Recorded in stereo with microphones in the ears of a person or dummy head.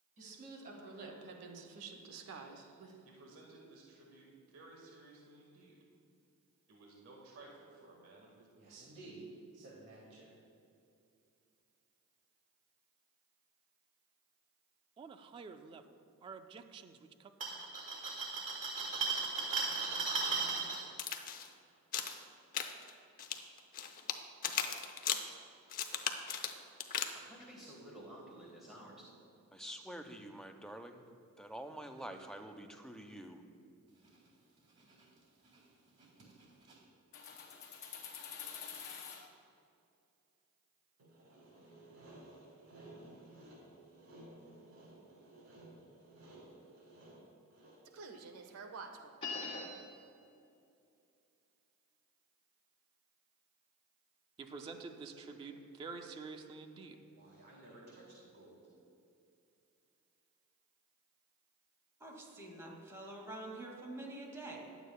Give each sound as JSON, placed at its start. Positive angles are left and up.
{"t": 0.2, "sound": "a woman speaking", "side_deg": -45, "distance_m": 3.0}
{"t": 3.0, "sound": "a man speaking", "side_deg": -75, "distance_m": 1.7}
{"t": 8.6, "sound": "a man speaking", "side_deg": -55, "distance_m": 2.5}
{"t": 15.0, "sound": "a man speaking", "side_deg": -25, "distance_m": 0.6}
{"t": 17.4, "sound": "a rattle", "side_deg": -35, "distance_m": 1.4}
{"t": 21.0, "sound": "a crack", "side_deg": 45, "distance_m": 0.8}
{"t": 27.1, "sound": "a man speaking", "side_deg": 0, "distance_m": 2.5}
{"t": 29.5, "sound": "a man speaking", "side_deg": 5, "distance_m": 0.6}
{"t": 33.9, "sound": "writing", "side_deg": -35, "distance_m": 2.0}
{"t": 37.1, "sound": "keys jangling", "side_deg": 45, "distance_m": 0.7}
{"t": 41.0, "sound": "sawing", "side_deg": -70, "distance_m": 3.5}
{"t": 47.9, "sound": "a woman speaking", "side_deg": -80, "distance_m": 1.2}
{"t": 49.2, "sound": "a bell", "side_deg": 35, "distance_m": 1.6}
{"t": 54.4, "sound": "a man speaking", "side_deg": -30, "distance_m": 0.8}
{"t": 57.1, "sound": "a man speaking", "side_deg": -45, "distance_m": 3.5}
{"t": 62.0, "sound": "a woman speaking", "side_deg": -15, "distance_m": 2.0}